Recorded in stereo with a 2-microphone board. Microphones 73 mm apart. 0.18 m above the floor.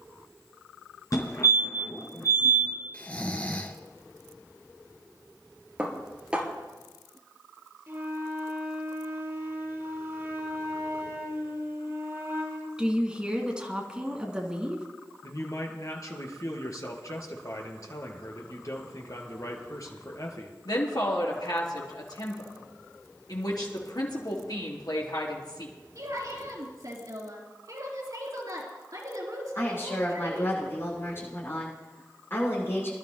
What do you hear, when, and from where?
1.1 s a fire alarm: 50° left (ahead or behind), 4 m
2.9 s snoring: 20° left (ahead or behind), 0.9 m
5.8 s dishes clattering: 15° right (ahead or behind), 2 m
7.9 s a flute: 35° right (ahead or behind), 2.5 m
12.8 s a woman speaking: 10° right (ahead or behind), 2 m
15.2 s a man speaking: 50° left (ahead or behind), 2.5 m
20.6 s a woman speaking: 70° left (ahead or behind), 3.5 m
25.9 s a woman speaking: 60° right (ahead or behind), 2.5 m
29.6 s a woman speaking: 30° left (ahead or behind), 8 m